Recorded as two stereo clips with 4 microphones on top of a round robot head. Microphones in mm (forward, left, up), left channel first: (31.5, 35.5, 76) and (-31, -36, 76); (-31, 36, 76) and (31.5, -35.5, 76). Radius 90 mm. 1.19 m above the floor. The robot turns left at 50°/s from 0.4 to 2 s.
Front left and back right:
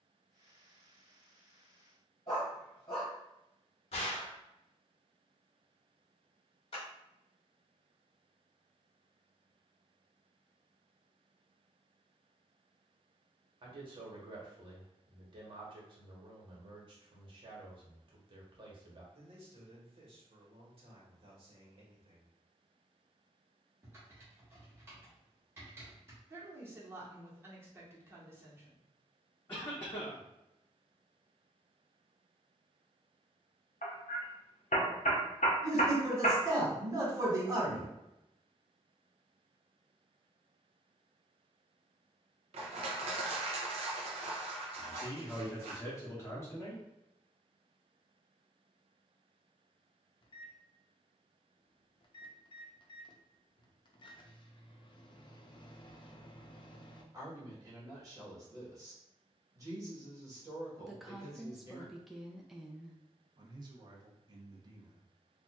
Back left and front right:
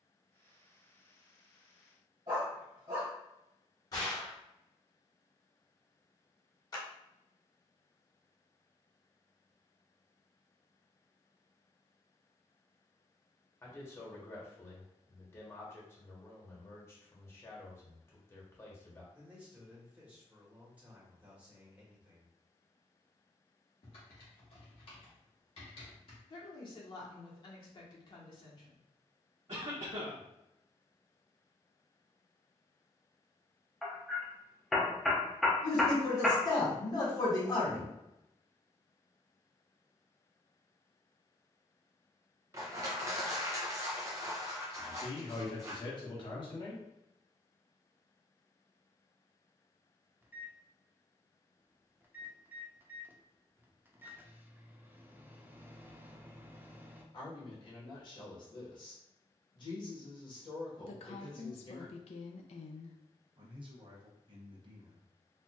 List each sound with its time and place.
2.3 s a dog barking: straight ahead, 1.2 m
3.9 s a gunshot: 75° left, 0.8 m
6.7 s a clap: 80° left, 1.2 m
13.6 s a man speaking: 165° right, 1.2 m
19.1 s a man speaking: 125° right, 1.3 m
23.8 s typing on a keyboard: 165° left, 1.3 m
26.3 s a woman speaking: 165° left, 1.3 m
29.5 s a cough: 15° right, 0.7 m
33.8 s hammering: 40° left, 0.5 m
35.6 s a man speaking: 175° left, 1.5 m
42.5 s crushing: 110° right, 0.6 m
44.8 s a man speaking: 105° left, 1.0 m
50.2 s a microwave: 20° left, 0.6 m
57.1 s a woman speaking: 175° left, 1.3 m
60.9 s a woman speaking: 140° left, 0.6 m
63.4 s a man speaking: 85° right, 0.9 m